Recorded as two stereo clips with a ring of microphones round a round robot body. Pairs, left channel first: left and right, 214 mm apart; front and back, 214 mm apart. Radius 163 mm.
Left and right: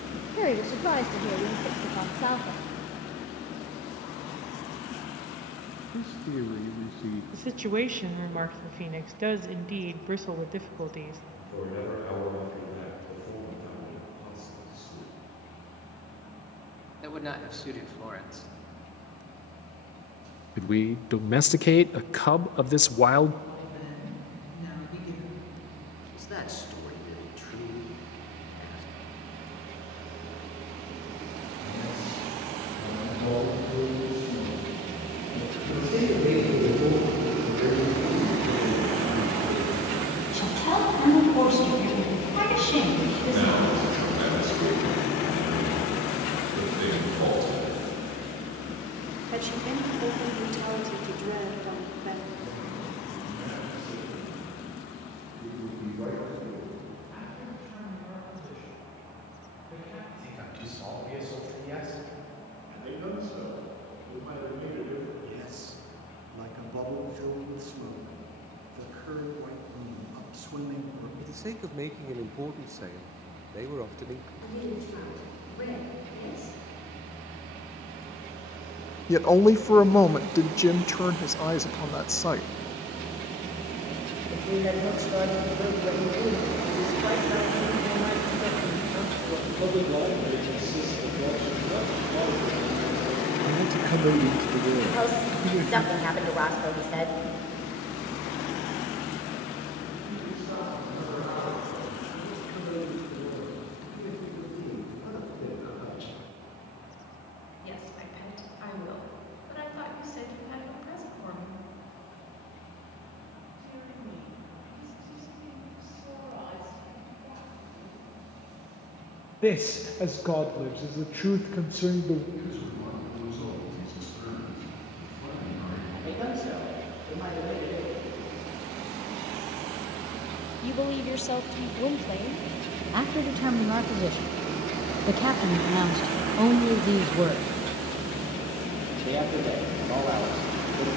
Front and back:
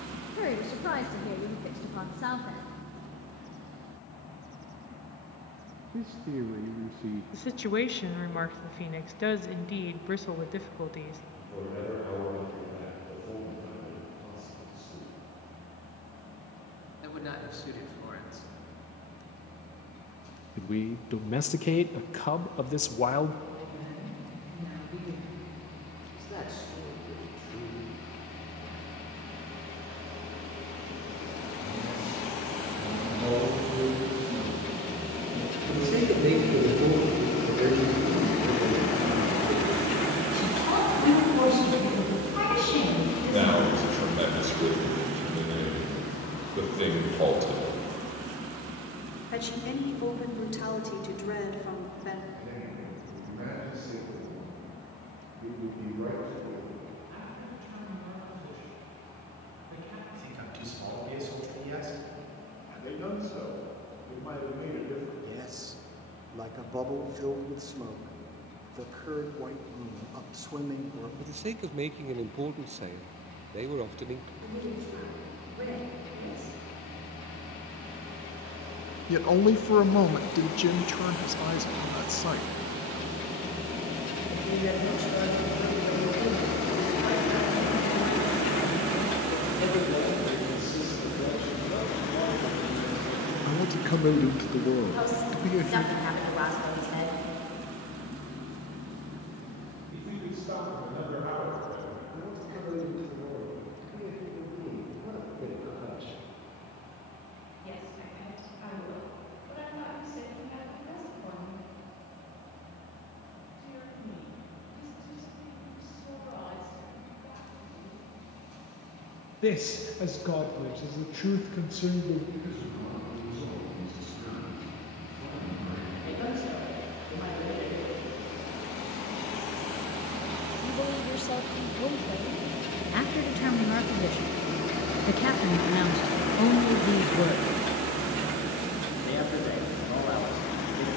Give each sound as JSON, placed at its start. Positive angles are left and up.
{"t": 0.3, "sound": "a woman speaking", "azimuth_deg": 35, "distance_m": 0.8}
{"t": 5.9, "sound": "a man speaking", "azimuth_deg": 125, "distance_m": 0.5}
{"t": 7.3, "sound": "a woman speaking", "azimuth_deg": -35, "distance_m": 1.1}
{"t": 11.3, "sound": "a man speaking", "azimuth_deg": 80, "distance_m": 4.0}
{"t": 17.0, "sound": "a man speaking", "azimuth_deg": 0, "distance_m": 2.5}
{"t": 20.6, "sound": "a man speaking", "azimuth_deg": 55, "distance_m": 0.5}
{"t": 23.4, "sound": "a woman speaking", "azimuth_deg": 105, "distance_m": 4.0}
{"t": 26.1, "sound": "a man speaking", "azimuth_deg": 75, "distance_m": 2.5}
{"t": 31.6, "sound": "a man speaking", "azimuth_deg": 100, "distance_m": 7.0}
{"t": 35.7, "sound": "a man speaking", "azimuth_deg": -155, "distance_m": 3.5}
{"t": 37.2, "sound": "a man speaking", "azimuth_deg": -135, "distance_m": 4.5}
{"t": 40.3, "sound": "a woman speaking", "azimuth_deg": 30, "distance_m": 8.5}
{"t": 43.3, "sound": "a man speaking", "azimuth_deg": -120, "distance_m": 5.5}
{"t": 49.3, "sound": "a woman speaking", "azimuth_deg": -35, "distance_m": 3.0}
{"t": 52.3, "sound": "a man speaking", "azimuth_deg": -175, "distance_m": 6.0}
{"t": 57.1, "sound": "a man speaking", "azimuth_deg": 180, "distance_m": 5.5}
{"t": 60.1, "sound": "a man speaking", "azimuth_deg": -175, "distance_m": 6.0}
{"t": 62.7, "sound": "a man speaking", "azimuth_deg": -75, "distance_m": 8.0}
{"t": 65.2, "sound": "a man speaking", "azimuth_deg": -105, "distance_m": 2.5}
{"t": 71.2, "sound": "a man speaking", "azimuth_deg": -155, "distance_m": 0.6}
{"t": 74.4, "sound": "a woman speaking", "azimuth_deg": 130, "distance_m": 4.0}
{"t": 79.1, "sound": "a woman speaking", "azimuth_deg": 10, "distance_m": 0.7}
{"t": 84.3, "sound": "a woman speaking", "azimuth_deg": -15, "distance_m": 5.0}
{"t": 89.5, "sound": "a man speaking", "azimuth_deg": -30, "distance_m": 2.5}
{"t": 93.5, "sound": "a man speaking", "azimuth_deg": -45, "distance_m": 1.2}
{"t": 94.8, "sound": "a woman speaking", "azimuth_deg": 5, "distance_m": 3.5}
{"t": 99.9, "sound": "a man speaking", "azimuth_deg": -140, "distance_m": 6.0}
{"t": 102.1, "sound": "a man speaking", "azimuth_deg": 105, "distance_m": 4.5}
{"t": 107.6, "sound": "a woman speaking", "azimuth_deg": 70, "distance_m": 5.0}
{"t": 113.6, "sound": "a woman speaking", "azimuth_deg": -45, "distance_m": 5.5}
{"t": 119.4, "sound": "a man speaking", "azimuth_deg": 10, "distance_m": 1.3}
{"t": 122.4, "sound": "a man speaking", "azimuth_deg": 120, "distance_m": 9.0}
{"t": 125.9, "sound": "a man speaking", "azimuth_deg": -20, "distance_m": 8.5}
{"t": 130.6, "sound": "a woman speaking", "azimuth_deg": 50, "distance_m": 0.8}
{"t": 132.9, "sound": "a man speaking", "azimuth_deg": -20, "distance_m": 0.9}
{"t": 139.1, "sound": "a man speaking", "azimuth_deg": -20, "distance_m": 2.0}